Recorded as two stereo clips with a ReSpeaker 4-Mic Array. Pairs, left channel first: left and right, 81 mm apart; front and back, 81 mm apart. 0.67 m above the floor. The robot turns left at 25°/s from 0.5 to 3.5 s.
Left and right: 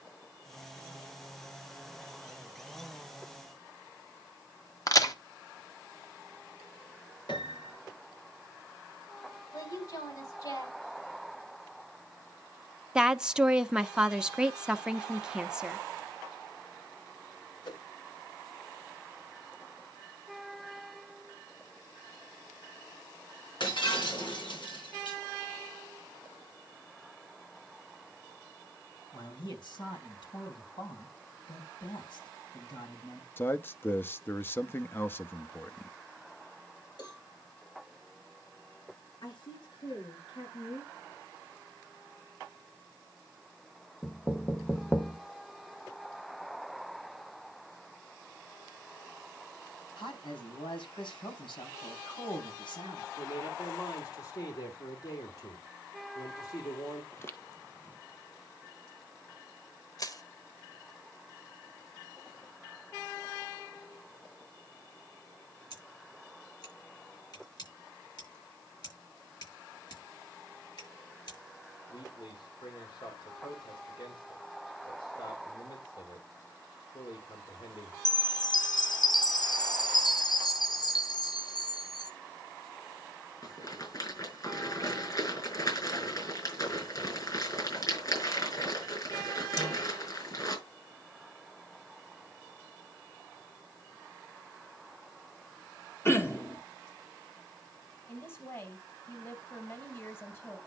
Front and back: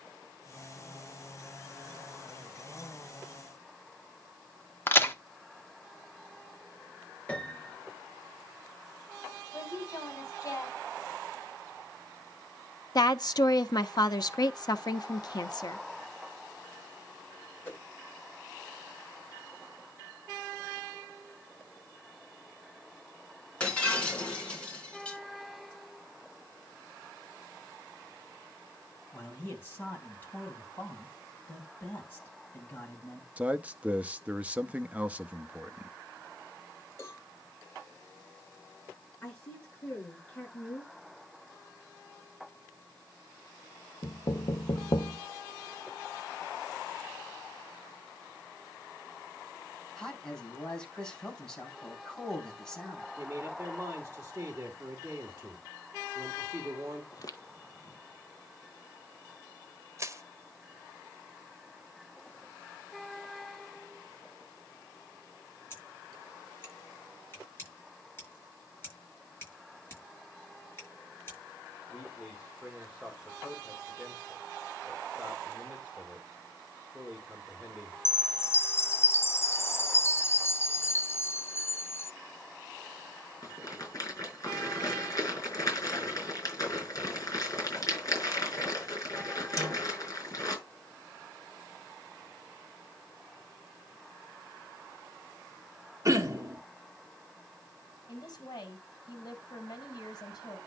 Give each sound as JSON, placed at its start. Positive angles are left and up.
{"t": 4.9, "sound": "a crack", "azimuth_deg": 55, "distance_m": 1.1}
{"t": 7.3, "sound": "a piano", "azimuth_deg": 75, "distance_m": 4.0}
{"t": 9.5, "sound": "a woman speaking", "azimuth_deg": 50, "distance_m": 5.0}
{"t": 12.9, "sound": "a woman speaking", "azimuth_deg": -10, "distance_m": 0.9}
{"t": 17.6, "sound": "a whoosh", "azimuth_deg": 60, "distance_m": 4.5}
{"t": 23.6, "sound": "breaking glass", "azimuth_deg": 75, "distance_m": 4.0}
{"t": 29.1, "sound": "a man speaking", "azimuth_deg": 65, "distance_m": 4.5}
{"t": 33.4, "sound": "a man speaking", "azimuth_deg": 125, "distance_m": 0.7}
{"t": 37.0, "sound": "a cowbell", "azimuth_deg": 55, "distance_m": 3.5}
{"t": 39.2, "sound": "a woman speaking", "azimuth_deg": 70, "distance_m": 8.0}
{"t": 44.0, "sound": "knocking", "azimuth_deg": 15, "distance_m": 1.2}
{"t": 50.0, "sound": "a man speaking", "azimuth_deg": 80, "distance_m": 4.0}
{"t": 53.2, "sound": "a man speaking", "azimuth_deg": 120, "distance_m": 2.0}
{"t": 57.1, "sound": "footsteps", "azimuth_deg": 35, "distance_m": 1.2}
{"t": 60.0, "sound": "crushing", "azimuth_deg": 130, "distance_m": 0.8}
{"t": 65.7, "sound": "scissors", "azimuth_deg": 65, "distance_m": 6.5}
{"t": 71.9, "sound": "a man speaking", "azimuth_deg": 95, "distance_m": 3.0}
{"t": 78.0, "sound": "a chime", "azimuth_deg": 60, "distance_m": 0.6}
{"t": 83.4, "sound": "a rattle", "azimuth_deg": 45, "distance_m": 5.5}
{"t": 89.6, "sound": "a snare drum", "azimuth_deg": 50, "distance_m": 5.0}
{"t": 96.0, "sound": "throat clearing", "azimuth_deg": 140, "distance_m": 1.8}
{"t": 98.1, "sound": "a woman speaking", "azimuth_deg": 30, "distance_m": 2.5}